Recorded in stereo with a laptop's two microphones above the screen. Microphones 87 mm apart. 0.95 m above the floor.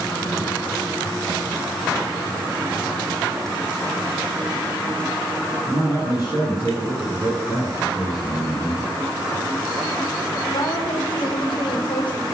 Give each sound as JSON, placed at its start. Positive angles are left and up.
{"t": 5.7, "sound": "a man speaking", "side_deg": 40, "distance_m": 9.0}
{"t": 10.5, "sound": "a woman speaking", "side_deg": 80, "distance_m": 3.5}